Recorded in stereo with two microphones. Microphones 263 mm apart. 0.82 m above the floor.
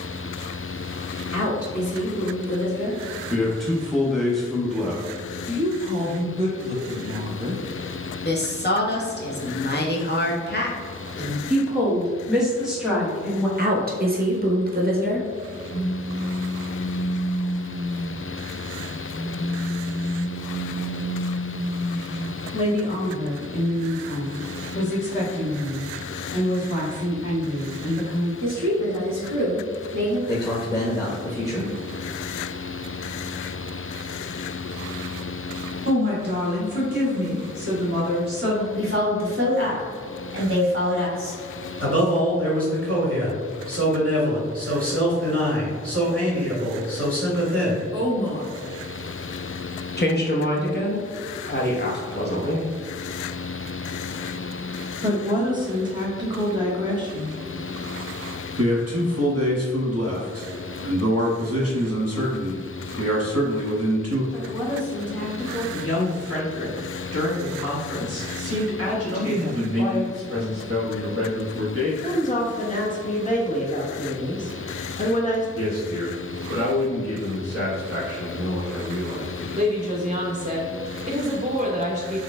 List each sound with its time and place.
1.3 s a woman speaking: 65° left (ahead or behind), 1.7 m
3.3 s a man speaking: centre (ahead or behind), 0.6 m
5.5 s a woman speaking: 25° right (ahead or behind), 0.6 m
8.2 s a woman speaking: 40° left (ahead or behind), 0.7 m
11.5 s a woman speaking: centre (ahead or behind), 1.4 m
13.6 s a woman speaking: 35° right (ahead or behind), 0.7 m
15.7 s a pop: 45° left (ahead or behind), 1.3 m
22.5 s a woman speaking: 45° left (ahead or behind), 1.2 m
28.4 s a woman speaking: 70° right (ahead or behind), 1.7 m
30.3 s a man speaking: 15° left (ahead or behind), 0.6 m
35.9 s a woman speaking: 40° right (ahead or behind), 1.6 m
38.8 s a woman speaking: 50° right (ahead or behind), 1.4 m
41.8 s a man speaking: 55° right (ahead or behind), 1.9 m
47.9 s a woman speaking: 15° right (ahead or behind), 0.8 m
50.0 s a woman speaking: 40° left (ahead or behind), 0.8 m
55.0 s a woman speaking: 15° right (ahead or behind), 1.0 m
58.6 s a man speaking: 65° right (ahead or behind), 1.2 m
64.3 s a woman speaking: 5° left (ahead or behind), 1.5 m
65.7 s a woman speaking: 60° left (ahead or behind), 1.5 m
69.1 s a man speaking: 55° right (ahead or behind), 1.3 m
72.0 s a woman speaking: 30° left (ahead or behind), 0.7 m
75.6 s a man speaking: 75° left (ahead or behind), 1.8 m
79.6 s a woman speaking: 30° right (ahead or behind), 0.5 m